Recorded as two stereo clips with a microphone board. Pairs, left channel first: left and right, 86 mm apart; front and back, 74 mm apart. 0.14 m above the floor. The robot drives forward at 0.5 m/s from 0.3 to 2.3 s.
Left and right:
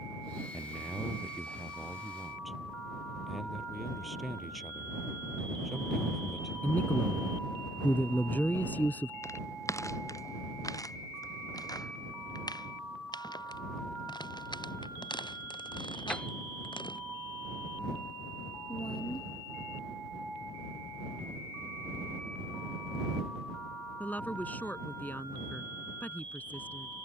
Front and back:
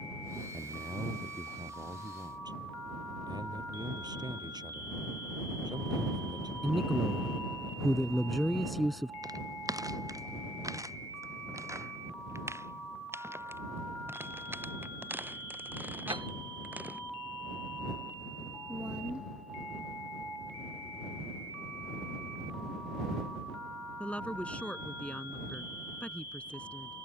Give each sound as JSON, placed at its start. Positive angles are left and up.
{"t": 0.5, "sound": "a man speaking", "azimuth_deg": 180}
{"t": 6.6, "sound": "a man speaking", "azimuth_deg": 85}
{"t": 9.2, "sound": "footsteps", "azimuth_deg": 145}
{"t": 16.1, "sound": "a piano", "azimuth_deg": 170}
{"t": 18.7, "sound": "a woman speaking", "azimuth_deg": 105}
{"t": 24.0, "sound": "a woman speaking", "azimuth_deg": 50}